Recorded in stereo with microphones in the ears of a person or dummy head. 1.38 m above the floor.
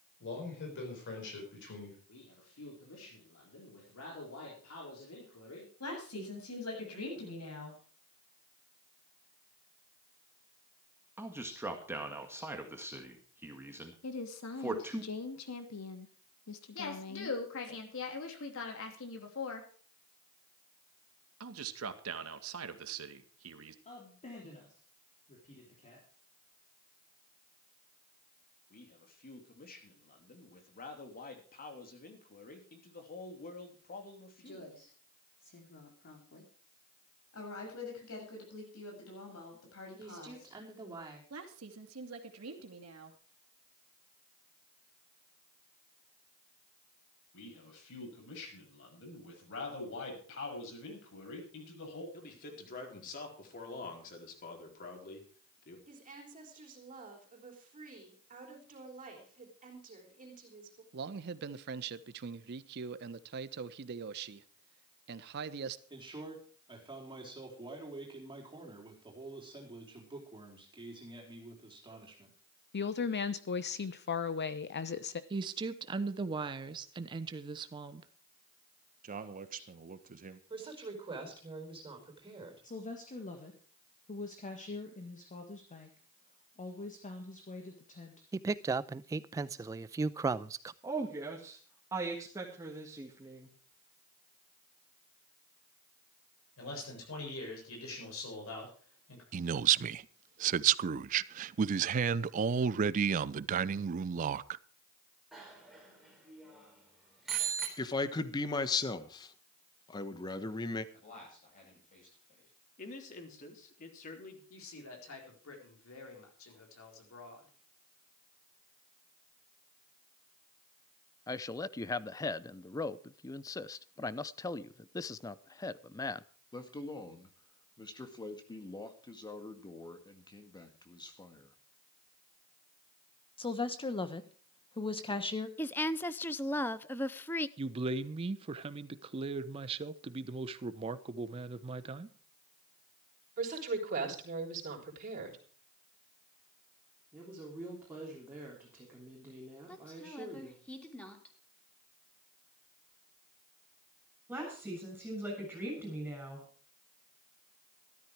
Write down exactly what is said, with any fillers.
Long had been the friendship between. We have a fuel commission in London with rather wide powers of inquiry. Last season seems like a dream to me now. I'll just drop down outside of the city, he reasoned. It is signed For two- Jane Champion, Mister Yes, Darling. do, cried Anthea. I wish we'd thought of asking you before. I'll just drop down outside of the city, he reasoned. Abandon us, repeated the cat. We have a fuel commission in London with rather wide powers of inquiry into the whole world problem of fuel. Joyce, said Rob promptly. Arrived where they could get a good oblique view of the Duomo, the party paused. He stooped under the wire. Last season seems like a dream to me now. We have a fuel commission in London with rather wide powers of inquiry into the whole... He'll be fit to drive himself before long, said his father proudly. The... His ancestors' love of a free, out-of-door life had entered into his book. Long had been the friendship between Rikyū and the Taito Hideyoshi, and high the est... In short, I found myself wide awake in my corner with the whole assemblage of bookworms gazing at me with astonishment. The older man's voice seemed far away as it said, he stooped under the wires and entered the swamp. John Lexman looked at him. For such a request, Mary was not prepared. Sylvester Lovett, who was cashier in his father's bank, always found his way to the tent. He picked up and ate pensively a few crumbs. Oh, yes, I expect her this evening. In less than twenty years, the edition was sold out. He knows me, said Scrooge, with his hand already on the dining room lock. If I could be myself, I would rather remain... At last, I had him face to face. In this instance, it certainly... You see that type of Briton very much in hotels abroad. I shall let you have the head and the rope if you insist, but I must tell you that this is not the head of a man. Left alone, Mister Fledgeby locked his outer door and came back to his fire. Sylvester Lovett, who was cashier... His ancestors' love of a freak... You blame me for having declared myself to be the most remarkable man of my time? For such a request, Mary was not prepared. It was a real pleasure there to take a midday nap, but, I assure however, you. He did not. Last season seems like a dream to me now.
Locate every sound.
0.2 s a man speaking: 60° left (ahead or behind), 5 m
2.1 s a man speaking: 75° left (ahead or behind), 4.5 m
5.8 s a woman speaking: 85° left, 8 m
11.2 s a man speaking: 15° right (ahead or behind), 1.7 m
14.0 s a woman speaking: 85° left, 1.5 m
16.8 s a woman speaking: 65° left (ahead or behind), 3 m
21.4 s a man speaking: 75° right (ahead or behind), 1.8 m
23.9 s a man speaking: 30° left (ahead or behind), 3.5 m
28.7 s a man speaking: 45° left (ahead or behind), 3 m
34.4 s a woman speaking: 50° left (ahead or behind), 4 m
37.3 s a woman speaking: 75° left (ahead or behind), 7 m
40.0 s a woman speaking: 25° right (ahead or behind), 4.5 m
41.3 s a woman speaking: 90° right, 2.5 m
47.3 s a man speaking: 70° left (ahead or behind), 7.5 m
52.1 s a man speaking: 50° left (ahead or behind), 4 m
55.9 s a woman speaking: 45° right (ahead or behind), 3.5 m
60.9 s a man speaking: 55° right (ahead or behind), 1.1 m
65.9 s a man speaking: 30° right (ahead or behind), 4 m
72.7 s a woman speaking: 55° left (ahead or behind), 0.9 m
75.3 s a woman speaking: 25° right (ahead or behind), 0.9 m
79.0 s a man speaking: 45° right (ahead or behind), 1.2 m
80.5 s a woman speaking: 25° right (ahead or behind), 4.5 m
82.6 s a woman speaking: 35° left (ahead or behind), 1.7 m
88.3 s a man speaking: 15° right (ahead or behind), 0.5 m
90.8 s a woman speaking: 15° right (ahead or behind), 2.0 m
96.6 s a man speaking: 75° left (ahead or behind), 7 m
99.3 s a man speaking: 40° right (ahead or behind), 0.6 m
105.3 s a bicycle bell: 5° right (ahead or behind), 3.5 m
107.8 s a man speaking: 25° left (ahead or behind), 1.3 m
110.9 s a man speaking: 40° left (ahead or behind), 9.5 m
112.8 s a man speaking: 45° left (ahead or behind), 3.5 m
114.5 s a man speaking: 75° left (ahead or behind), 4 m
121.3 s a man speaking: 20° left (ahead or behind), 0.6 m
126.5 s a man speaking: 15° left (ahead or behind), 1.7 m
133.4 s a woman speaking: 20° left (ahead or behind), 1.1 m
135.6 s a woman speaking: 10° left (ahead or behind), 0.5 m
137.6 s a man speaking: 30° right (ahead or behind), 1.0 m
143.4 s a woman speaking: 45° right (ahead or behind), 3.5 m
147.1 s a woman speaking: 15° right (ahead or behind), 3.5 m
149.7 s a woman speaking: 5° left (ahead or behind), 3 m
154.3 s a woman speaking: 10° right (ahead or behind), 7.5 m